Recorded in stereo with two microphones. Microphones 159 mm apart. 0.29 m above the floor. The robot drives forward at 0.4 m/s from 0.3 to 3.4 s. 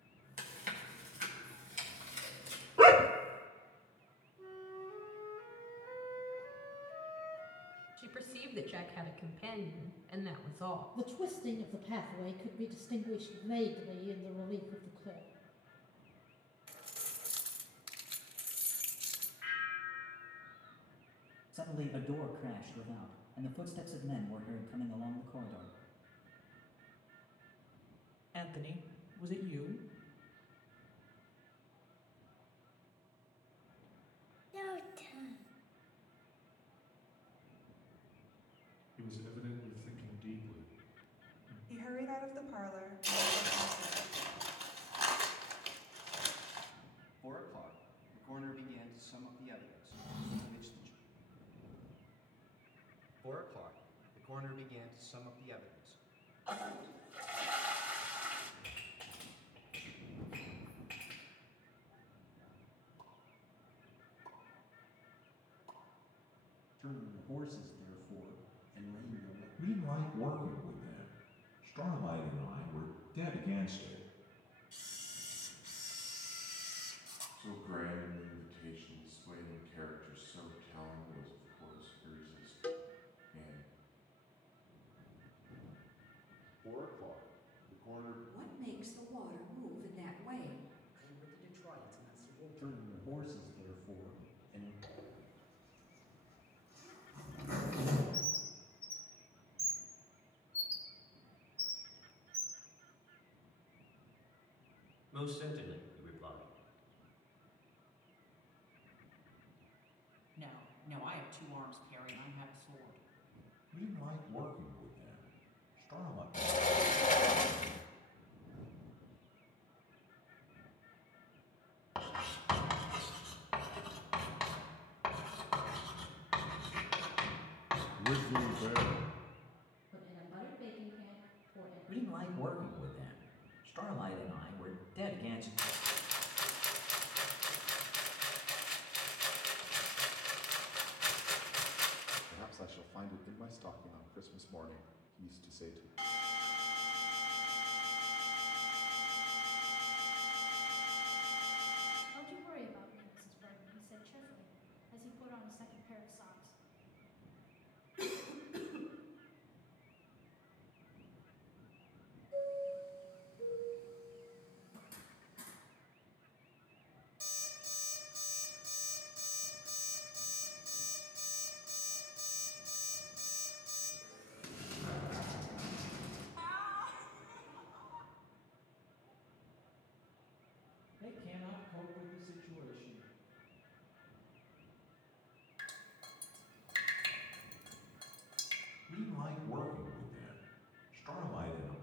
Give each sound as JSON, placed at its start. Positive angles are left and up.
{"t": 0.4, "sound": "chewing", "side_deg": -60, "distance_m": 1.6}
{"t": 2.8, "sound": "a dog barking", "side_deg": -30, "distance_m": 0.7}
{"t": 4.4, "sound": "a flute", "side_deg": -20, "distance_m": 3.0}
{"t": 8.0, "sound": "a woman speaking", "side_deg": -10, "distance_m": 1.1}
{"t": 10.9, "sound": "a man speaking", "side_deg": 40, "distance_m": 3.5}
{"t": 16.7, "sound": "keys jangling", "side_deg": -30, "distance_m": 0.6}
{"t": 19.4, "sound": "a bell", "side_deg": -10, "distance_m": 1.5}
{"t": 21.5, "sound": "a man speaking", "side_deg": 35, "distance_m": 2.0}
{"t": 28.3, "sound": "a woman speaking", "side_deg": 15, "distance_m": 0.9}
{"t": 34.5, "sound": "a child speaking", "side_deg": 0, "distance_m": 0.5}
{"t": 39.0, "sound": "a man speaking", "side_deg": 10, "distance_m": 2.5}
{"t": 41.7, "sound": "a woman speaking", "side_deg": 0, "distance_m": 1.7}
{"t": 43.0, "sound": "tearing paper", "side_deg": -40, "distance_m": 0.6}
{"t": 47.1, "sound": "a man speaking", "side_deg": 25, "distance_m": 2.0}
{"t": 49.9, "sound": "a drawer", "side_deg": -40, "distance_m": 0.8}
{"t": 53.1, "sound": "a man speaking", "side_deg": -30, "distance_m": 1.0}
{"t": 56.5, "sound": "a toilet flushing", "side_deg": -10, "distance_m": 0.6}
{"t": 58.6, "sound": "a pop", "side_deg": -10, "distance_m": 3.5}
{"t": 63.0, "sound": "a pop", "side_deg": -35, "distance_m": 3.0}
{"t": 66.8, "sound": "a man speaking", "side_deg": 25, "distance_m": 2.0}
{"t": 69.6, "sound": "a man speaking", "side_deg": 30, "distance_m": 2.5}
{"t": 74.7, "sound": "a camera shutter", "side_deg": 40, "distance_m": 1.1}
{"t": 77.4, "sound": "a man speaking", "side_deg": 10, "distance_m": 2.0}
{"t": 82.6, "sound": "a cowbell", "side_deg": 10, "distance_m": 0.5}
{"t": 86.5, "sound": "a man speaking", "side_deg": -55, "distance_m": 3.5}
{"t": 88.3, "sound": "a woman speaking", "side_deg": -20, "distance_m": 2.5}
{"t": 91.0, "sound": "a man speaking", "side_deg": 0, "distance_m": 4.0}
{"t": 92.6, "sound": "a man speaking", "side_deg": 35, "distance_m": 2.0}
{"t": 94.8, "sound": "a zipper", "side_deg": -15, "distance_m": 2.5}
{"t": 98.1, "sound": "a bird", "side_deg": -40, "distance_m": 1.7}
{"t": 105.1, "sound": "a man speaking", "side_deg": -5, "distance_m": 3.0}
{"t": 110.4, "sound": "a woman speaking", "side_deg": -45, "distance_m": 1.9}
{"t": 112.1, "sound": "a finger snap", "side_deg": -55, "distance_m": 3.5}
{"t": 113.7, "sound": "a man speaking", "side_deg": -30, "distance_m": 1.6}
{"t": 116.3, "sound": "a sliding door", "side_deg": 50, "distance_m": 0.5}
{"t": 122.0, "sound": "writing", "side_deg": 0, "distance_m": 1.5}
{"t": 128.0, "sound": "a man speaking", "side_deg": 30, "distance_m": 1.0}
{"t": 129.9, "sound": "a woman speaking", "side_deg": 15, "distance_m": 3.5}
{"t": 131.9, "sound": "a man speaking", "side_deg": 15, "distance_m": 1.3}
{"t": 135.6, "sound": "a rattle", "side_deg": 0, "distance_m": 1.1}
{"t": 142.3, "sound": "a man speaking", "side_deg": 25, "distance_m": 1.7}
{"t": 146.0, "sound": "an alarm", "side_deg": -45, "distance_m": 2.0}
{"t": 152.1, "sound": "a woman speaking", "side_deg": 10, "distance_m": 3.0}
{"t": 158.0, "sound": "a cough", "side_deg": -10, "distance_m": 1.4}
{"t": 162.3, "sound": "a chime", "side_deg": 30, "distance_m": 3.5}
{"t": 167.2, "sound": "an alarm clock", "side_deg": -50, "distance_m": 3.5}
{"t": 174.0, "sound": "an explosion", "side_deg": 15, "distance_m": 2.5}
{"t": 176.4, "sound": "laughter", "side_deg": -15, "distance_m": 2.0}
{"t": 181.0, "sound": "a man speaking", "side_deg": 15, "distance_m": 3.0}
{"t": 185.6, "sound": "dripping", "side_deg": -30, "distance_m": 1.0}
{"t": 188.9, "sound": "a man speaking", "side_deg": 5, "distance_m": 2.5}